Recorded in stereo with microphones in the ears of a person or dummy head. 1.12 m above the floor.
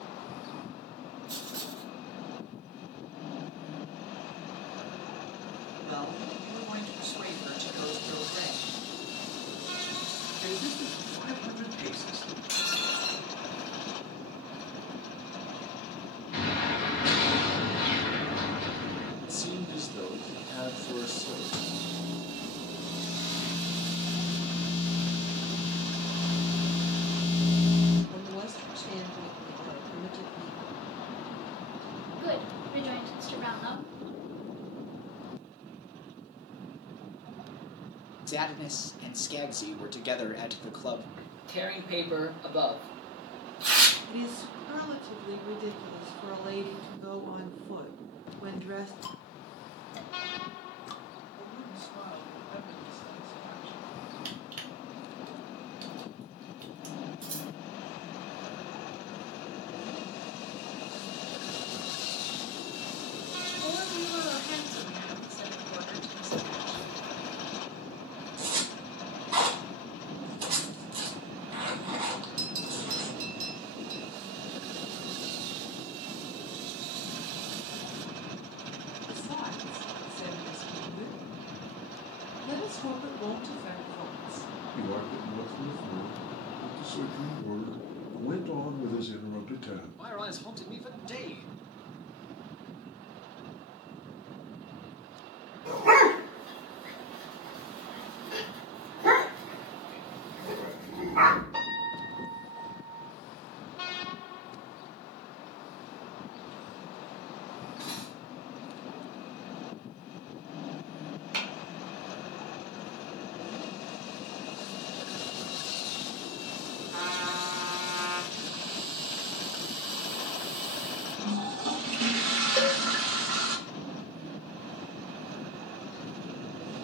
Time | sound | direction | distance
1.3 | writing | 25° right (ahead or behind) | 0.6 m
5.8 | a man speaking | 65° right (ahead or behind) | 1.6 m
10.4 | a man speaking | 45° left (ahead or behind) | 0.8 m
12.5 | dishes clattering | 40° left (ahead or behind) | 0.7 m
16.3 | an explosion | 40° left (ahead or behind) | 1.2 m
19.2 | a man speaking | 15° left (ahead or behind) | 0.9 m
21.5 | a microwave | 35° left (ahead or behind) | 1.8 m
28.1 | a woman speaking | 5° right (ahead or behind) | 0.5 m
32.2 | a woman speaking | 55° right (ahead or behind) | 0.9 m
38.3 | a man speaking | 20° left (ahead or behind) | 0.5 m
41.2 | tearing paper | 90° right | 1.2 m
44.1 | a woman speaking | 70° right (ahead or behind) | 0.8 m
49.0 | ticking | 60° left (ahead or behind) | 0.8 m
51.4 | a woman speaking | 30° left (ahead or behind) | 1.5 m
54.2 | crushing | 45° right (ahead or behind) | 1.0 m
57.2 | scissors | 25° right (ahead or behind) | 0.7 m
63.6 | a woman speaking | 70° left (ahead or behind) | 1.3 m
66.3 | a finger snap | 65° right (ahead or behind) | 1.4 m
68.4 | a zipper | 25° right (ahead or behind) | 1.2 m
72.4 | a bell | 50° right (ahead or behind) | 1.0 m
79.1 | a woman speaking | 35° left (ahead or behind) | 1.2 m
84.8 | a man speaking | 35° left (ahead or behind) | 0.6 m
90.0 | a man speaking | 5° left (ahead or behind) | 0.6 m
95.7 | a dog barking | 60° right (ahead or behind) | 1.1 m
101.5 | a piano | 15° right (ahead or behind) | 1.0 m
107.8 | cutlery clinking | 20° left (ahead or behind) | 1.4 m
111.3 | a clap | 65° right (ahead or behind) | 0.9 m
116.9 | a trumpet | 60° right (ahead or behind) | 1.7 m
118.3 | a cupboard door | 75° right (ahead or behind) | 0.9 m
121.2 | a toilet flushing | 85° right | 0.7 m
122.6 | a cowbell | 15° left (ahead or behind) | 1.2 m